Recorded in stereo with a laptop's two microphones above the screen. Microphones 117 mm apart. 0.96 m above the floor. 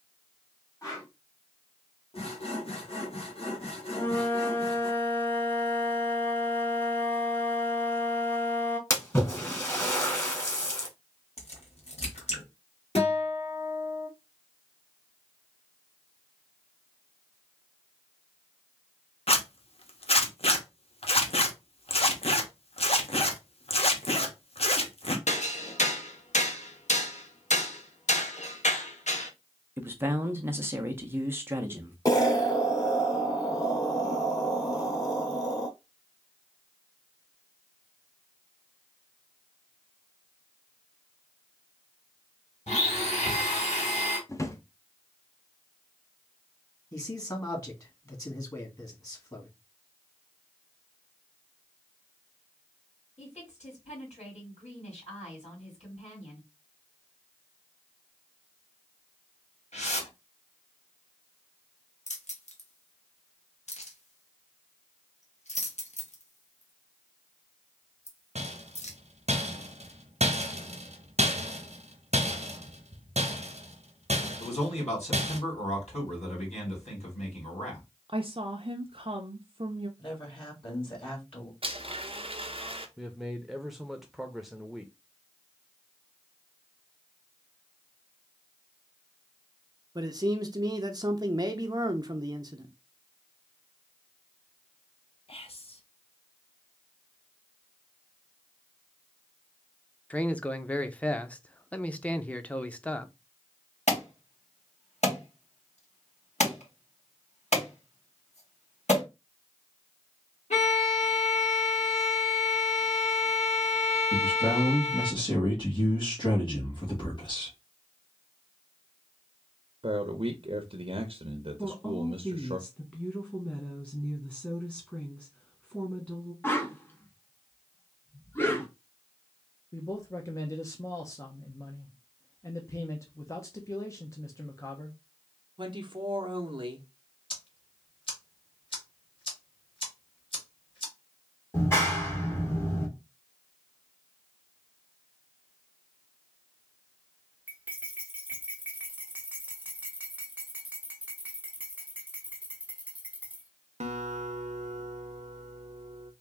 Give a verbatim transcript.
It was found necessary to use stratagem. He sees some object that's in his way of business floating. He fixed his penetrating greenish eyes on his companion. It was only about September or October that I began to think of making a rap. I saw him come from your... Whatever happens afterward. We have made ever so much progress in a week. But it seems to me that something may be learned from the incident. Yes. Train is going very fast. Let me stand here till we stop. It was found necessary to use stratagem for the purpose. About a week after the accident at the for school, Mister These, Sharp... the beautiful meadows near the Soda Springs form a dull... We both recommended a small sum in money, and the payment without stipulation to Mister Macabre. Twenty-four only.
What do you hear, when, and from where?
0.8 s a whoosh: 30° left (ahead or behind), 1.5 m
2.1 s sawing: 55° left (ahead or behind), 1.2 m
3.9 s a flute: 15° left (ahead or behind), 0.6 m
8.9 s a splash: 20° left (ahead or behind), 1.5 m
11.4 s a crack: 65° left (ahead or behind), 1.6 m
12.9 s a guitar: 60° left (ahead or behind), 1.9 m
19.3 s a zipper: 60° left (ahead or behind), 0.8 m
25.3 s hammering: 80° left, 0.8 m
29.8 s a man speaking: 20° right (ahead or behind), 0.6 m
32.0 s an explosion: 30° left (ahead or behind), 1.2 m
42.7 s a blender: 80° left, 2.5 m
44.3 s a drawer: 25° left (ahead or behind), 0.6 m
46.9 s a man speaking: 30° left (ahead or behind), 1.7 m
53.2 s a woman speaking: 70° left (ahead or behind), 2.5 m
59.7 s a whoosh: 80° left, 2 m
62.1 s keys jangling: 75° left (ahead or behind), 1.0 m
68.3 s a rattle: 70° right (ahead or behind), 1.0 m
74.4 s a man speaking: 70° left (ahead or behind), 2.5 m
78.1 s a woman speaking: 50° right (ahead or behind), 0.5 m
80.0 s a woman speaking: 45° left (ahead or behind), 1.8 m
81.6 s a blender: 50° right (ahead or behind), 0.6 m
83.0 s a man speaking: centre (ahead or behind), 0.5 m
90.0 s a man speaking: 35° right (ahead or behind), 0.6 m
95.3 s whispering: 55° left (ahead or behind), 0.8 m
100.1 s a man speaking: 10° left (ahead or behind), 0.6 m
103.9 s an alarm: 70° left (ahead or behind), 2.5 m
110.5 s a violin: 80° left, 1.7 m
114.1 s a man speaking: 40° left (ahead or behind), 1.3 m
119.8 s a man speaking: 50° right (ahead or behind), 0.6 m
121.6 s a woman speaking: 10° left (ahead or behind), 1.3 m
126.4 s a whoosh: 20° left (ahead or behind), 0.5 m
129.7 s a man speaking: 25° left (ahead or behind), 0.6 m
135.6 s a woman speaking: 40° right (ahead or behind), 0.7 m
137.3 s ticking: 50° left (ahead or behind), 1.7 m
141.5 s a clap: 20° left (ahead or behind), 1.3 m
147.5 s cutlery clinking: 15° right (ahead or behind), 0.8 m
153.8 s a guitar: 80° right, 0.5 m